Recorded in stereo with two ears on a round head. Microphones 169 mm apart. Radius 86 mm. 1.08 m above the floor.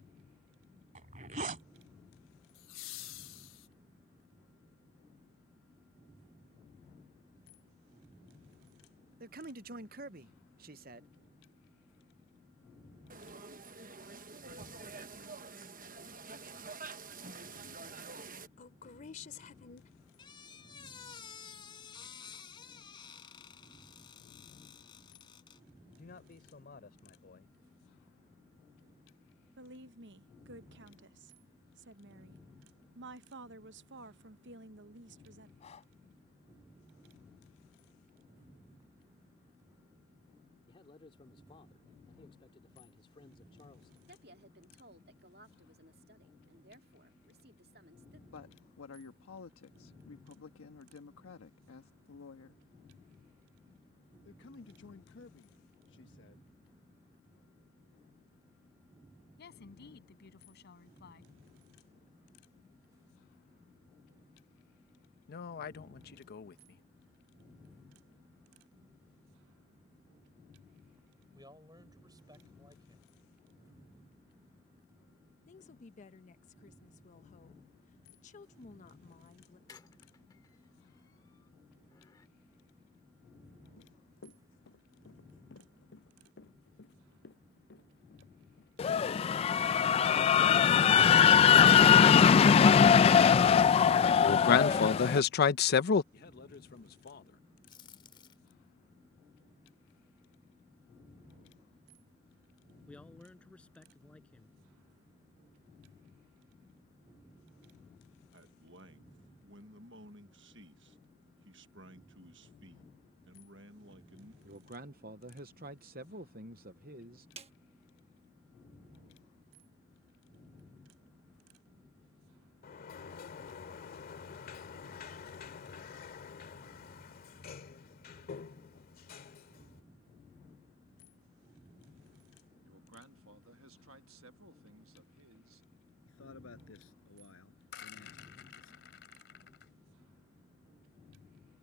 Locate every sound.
0.9 s a zipper: 40° right (ahead or behind)
2.5 s laughter: 80° left
9.2 s a man speaking: 45° right (ahead or behind)
13.1 s frying: 50° right (ahead or behind)
18.6 s a woman speaking: 40° left (ahead or behind)
20.2 s a squeak: 25° left (ahead or behind)
26.0 s a man speaking: 50° left (ahead or behind)
29.6 s a woman speaking: 70° right (ahead or behind)
35.6 s breathing: 35° left (ahead or behind)
40.7 s a man speaking: 30° left (ahead or behind)
44.1 s a woman speaking: 50° right (ahead or behind)
48.3 s a woman speaking: 85° left
54.2 s a man speaking: 65° left (ahead or behind)
59.4 s a woman speaking: 60° left (ahead or behind)
65.3 s a man speaking: 55° left (ahead or behind)
71.3 s a man speaking: 20° right (ahead or behind)
75.5 s a woman speaking: 40° left (ahead or behind)
79.7 s a squeak: 20° left (ahead or behind)
83.8 s running footsteps: 70° left (ahead or behind); by 88.7 s 55° left (ahead or behind)
88.8 s a scream: 30° left (ahead or behind)
94.2 s a man speaking: 55° left (ahead or behind)
96.1 s a man speaking: 50° left (ahead or behind)
97.7 s a crack: 25° left (ahead or behind)
102.9 s a man speaking: 5° left (ahead or behind)
108.3 s a man speaking: 70° right (ahead or behind)
114.4 s a man speaking: 50° right (ahead or behind)
117.4 s a snare drum: 30° right (ahead or behind)
122.6 s a sliding door: 50° left (ahead or behind)
132.6 s a man speaking: 80° right
136.1 s a man speaking: 90° left
137.7 s a rattle: 60° left (ahead or behind)